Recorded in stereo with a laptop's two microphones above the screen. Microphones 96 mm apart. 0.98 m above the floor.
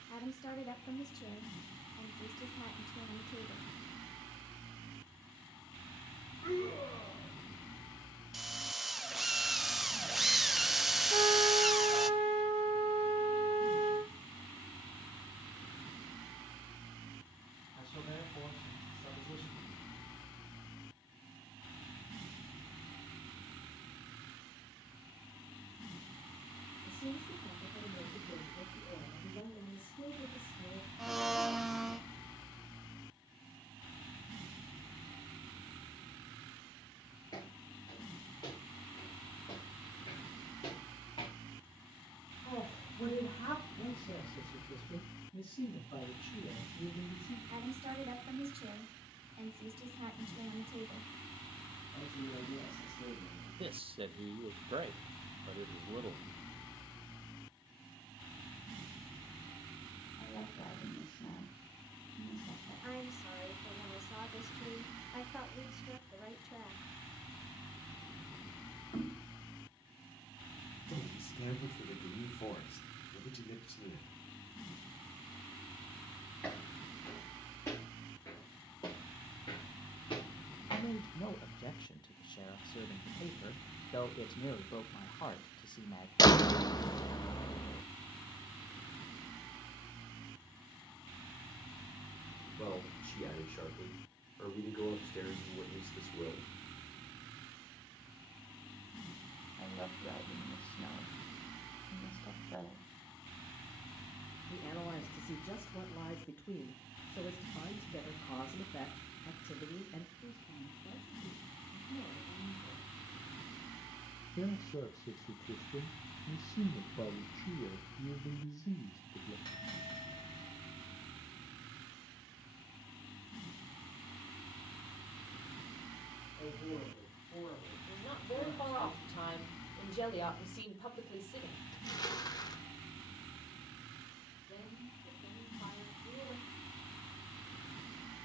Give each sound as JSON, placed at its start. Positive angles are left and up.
{"t": 0.1, "sound": "a woman speaking", "side_deg": 40, "distance_m": 1.3}
{"t": 6.4, "sound": "a scream", "side_deg": 65, "distance_m": 9.5}
{"t": 8.3, "sound": "a drill", "side_deg": -5, "distance_m": 0.6}
{"t": 11.1, "sound": "a trumpet", "side_deg": -80, "distance_m": 1.7}
{"t": 17.8, "sound": "a man speaking", "side_deg": 55, "distance_m": 8.5}
{"t": 26.8, "sound": "a woman speaking", "side_deg": 75, "distance_m": 7.0}
{"t": 31.0, "sound": "a blender", "side_deg": -5, "distance_m": 0.5}
{"t": 37.3, "sound": "footsteps", "side_deg": 45, "distance_m": 7.5}
{"t": 42.5, "sound": "a woman speaking", "side_deg": 80, "distance_m": 5.0}
{"t": 43.8, "sound": "a man speaking", "side_deg": 65, "distance_m": 9.0}
{"t": 47.5, "sound": "a woman speaking", "side_deg": -80, "distance_m": 2.5}
{"t": 51.9, "sound": "a man speaking", "side_deg": 55, "distance_m": 6.5}
{"t": 53.6, "sound": "a man speaking", "side_deg": -70, "distance_m": 1.0}
{"t": 60.2, "sound": "a woman speaking", "side_deg": 45, "distance_m": 6.5}
{"t": 62.8, "sound": "a woman speaking", "side_deg": -5, "distance_m": 1.7}
{"t": 68.9, "sound": "knocking", "side_deg": 75, "distance_m": 3.0}
{"t": 70.9, "sound": "a man speaking", "side_deg": 80, "distance_m": 3.0}
{"t": 76.4, "sound": "footsteps", "side_deg": 15, "distance_m": 3.5}
{"t": 80.7, "sound": "a man speaking", "side_deg": 50, "distance_m": 1.0}
{"t": 86.2, "sound": "a door slam", "side_deg": 45, "distance_m": 0.7}
{"t": 92.6, "sound": "a man speaking", "side_deg": 15, "distance_m": 3.0}
{"t": 99.6, "sound": "a woman speaking", "side_deg": 15, "distance_m": 1.8}
{"t": 104.5, "sound": "a man speaking", "side_deg": 20, "distance_m": 1.1}
{"t": 110.2, "sound": "a woman speaking", "side_deg": 75, "distance_m": 4.0}
{"t": 114.4, "sound": "a man speaking", "side_deg": 35, "distance_m": 0.8}
{"t": 119.5, "sound": "a bell", "side_deg": 55, "distance_m": 7.5}
{"t": 126.4, "sound": "a man speaking", "side_deg": 65, "distance_m": 4.0}
{"t": 127.9, "sound": "a woman speaking", "side_deg": 80, "distance_m": 4.0}
{"t": 131.7, "sound": "crushing", "side_deg": 45, "distance_m": 1.0}
{"t": 134.5, "sound": "a woman speaking", "side_deg": 60, "distance_m": 9.5}